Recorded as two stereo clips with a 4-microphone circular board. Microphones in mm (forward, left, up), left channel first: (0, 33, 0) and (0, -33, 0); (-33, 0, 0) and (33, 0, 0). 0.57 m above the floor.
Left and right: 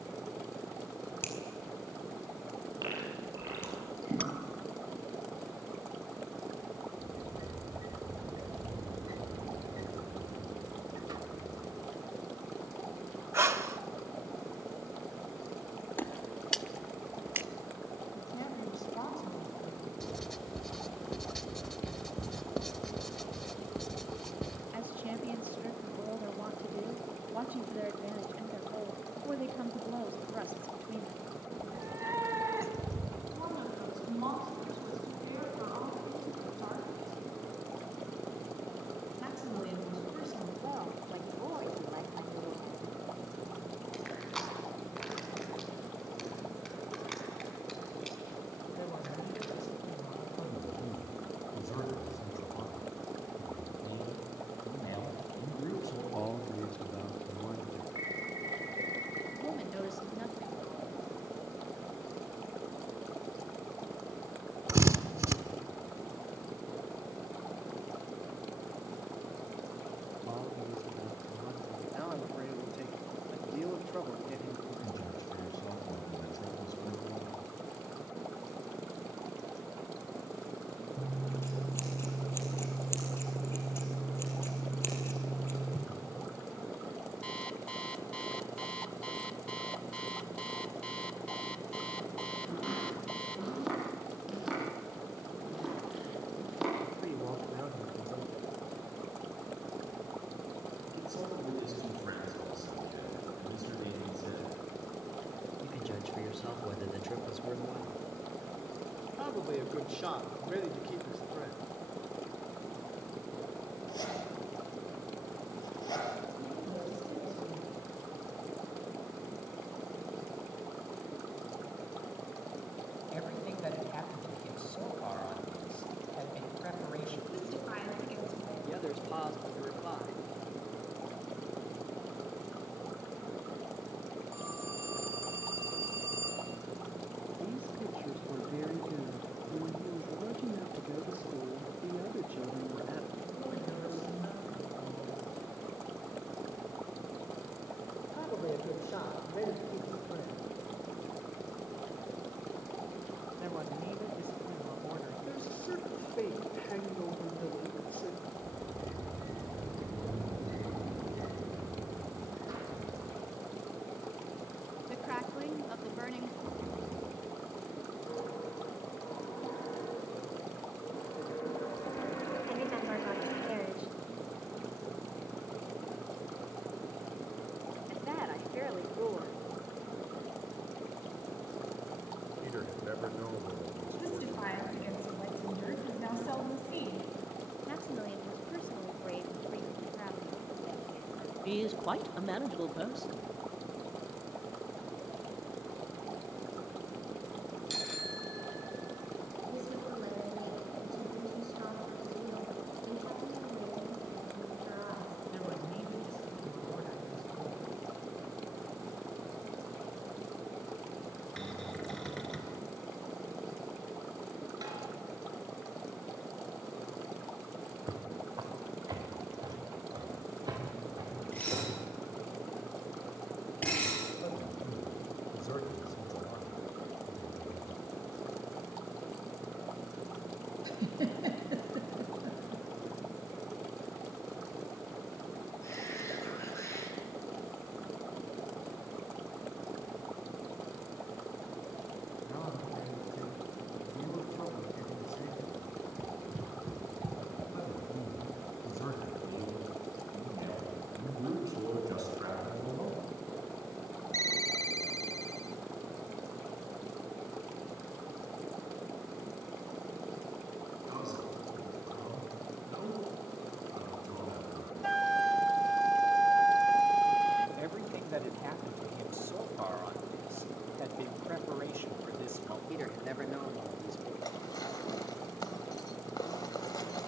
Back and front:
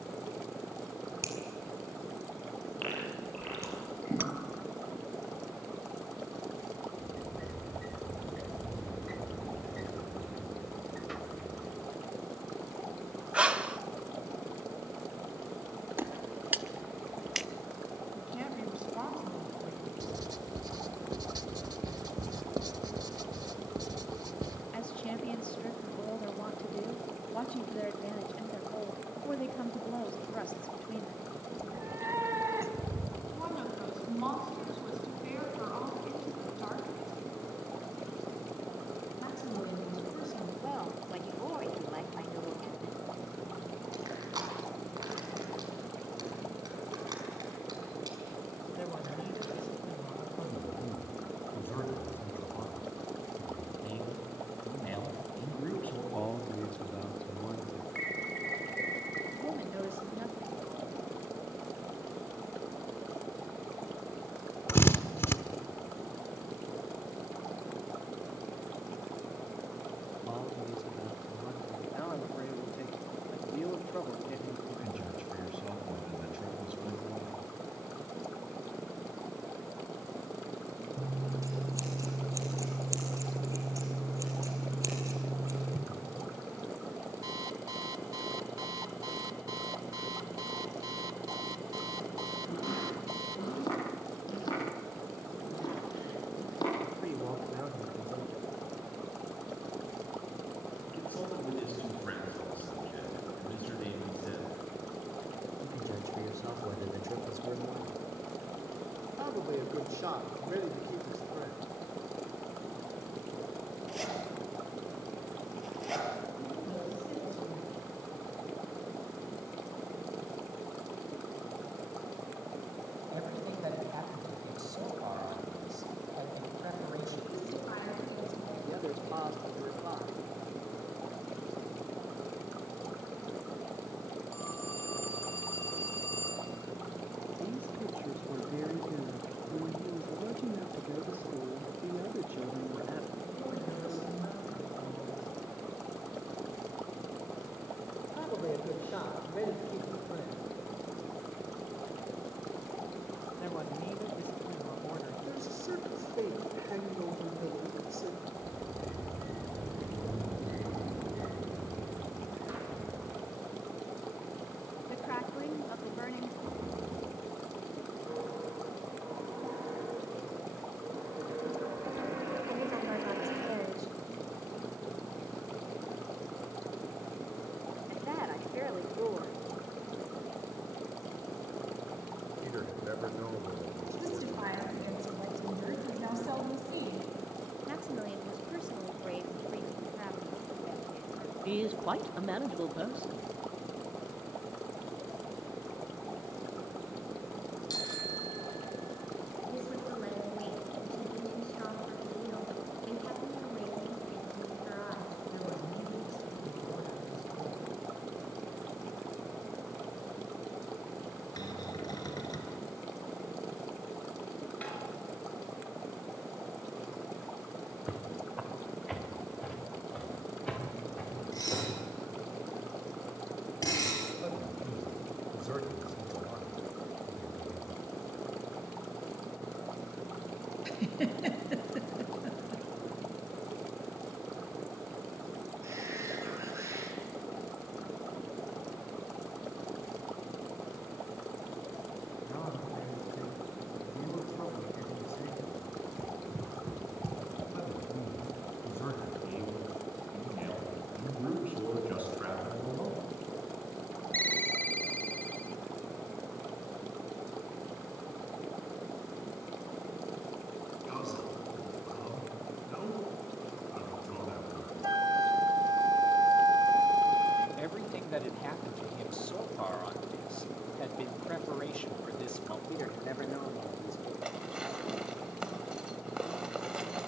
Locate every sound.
1.2 s a finger snap: 40° left, 3 m
2.8 s a gasp: 110° right, 8.5 m
4.2 s a clink: 35° left, 0.6 m
7.0 s a sliding door: 85° right, 0.9 m
13.3 s breathing: 65° right, 1.1 m
16.0 s footsteps: 40° left, 0.8 m; by 17.5 s 80° right, 0.6 m
18.1 s a woman speaking: 75° left, 2.5 m
20.0 s writing: 5° left, 0.9 m
24.7 s a woman speaking: 125° right, 1.1 m
31.6 s a cat meowing: 45° right, 2 m
33.3 s a woman speaking: 80° right, 6 m
39.2 s a woman speaking: 175° right, 5 m
40.6 s a woman speaking: 85° right, 1.6 m
43.9 s crushing: 5° left, 4.5 m
48.8 s a man speaking: 110° left, 2.5 m
50.4 s a man speaking: 125° left, 3.5 m
53.8 s a man speaking: 115° left, 3.5 m
56.1 s a man speaking: 135° left, 0.9 m
58.0 s an alarm: 100° right, 6.5 m
59.3 s a woman speaking: 5° left, 1.1 m
64.7 s a drill: 130° right, 0.8 m
70.3 s a man speaking: 80° right, 1.3 m
71.9 s a man speaking: 165° right, 1.3 m
74.7 s a man speaking: 75° left, 3.5 m
81.0 s scissors: 40° left, 3.5 m
87.2 s an alarm clock: 15° left, 0.9 m
92.5 s chopping: 175° right, 8 m
96.8 s a man speaking: 50° right, 1.9 m
100.9 s a man speaking: 115° right, 7.5 m
105.6 s a man speaking: 5° right, 1.9 m
108.9 s a man speaking: 15° right, 1.8 m
113.9 s a zipper: 90° left, 5.5 m
116.4 s a woman speaking: 115° right, 5.5 m
123.1 s a man speaking: 20° left, 4 m
127.3 s a woman speaking: 170° left, 5 m
128.6 s a man speaking: 5° left, 1.3 m
134.3 s a phone ringing: 135° right, 2.5 m
137.4 s a woman speaking: 40° right, 1.2 m
143.2 s a woman speaking: 150° left, 9.5 m
147.9 s a man speaking: 125° left, 2.5 m
153.4 s a man speaking: 135° right, 1.2 m
155.3 s a woman speaking: 25° left, 2 m
158.4 s a sliding door: 65° right, 5.5 m
164.9 s a woman speaking: 170° right, 0.8 m
166.4 s knocking: 30° right, 5.5 m
168.1 s a dropped coin: 50° left, 6 m
172.5 s a woman speaking: 20° right, 2.5 m
177.9 s a woman speaking: 40° right, 1.4 m
182.4 s a man speaking: 40° right, 1.7 m
184.0 s a woman speaking: 30° left, 4 m
187.7 s a woman speaking: 60° left, 0.7 m
191.4 s a man speaking: straight ahead, 0.6 m
197.7 s a bicycle bell: straight behind, 4 m
199.5 s a woman speaking: 105° right, 5.5 m
205.3 s a man speaking: 165° left, 6.5 m
211.4 s a cupboard door: 170° left, 3.5 m
214.6 s tapping: 110° right, 5 m
217.9 s footsteps: 75° right, 3 m; by 221.6 s 105° right, 7 m
221.3 s dishes clattering: 155° left, 8 m
224.2 s a man speaking: 80° left, 2.5 m
230.7 s a giggle: 90° right, 2 m
235.6 s a shout: 45° left, 6 m
242.3 s a man speaking: 135° left, 4 m
246.0 s running footsteps: 40° right, 1.9 m; by 247.4 s 60° right, 2.5 m
247.5 s a man speaking: 130° left, 5 m
249.2 s a man speaking: 65° right, 6.5 m
254.1 s a ringtone: 120° left, 0.5 m
260.9 s a man speaking: 90° right, 7 m
264.8 s a flute: straight ahead, 0.7 m
267.6 s a man speaking: 115° right, 1.0 m
272.7 s a man speaking: 175° left, 1.0 m
274.2 s dishes clattering: 80° left, 1.8 m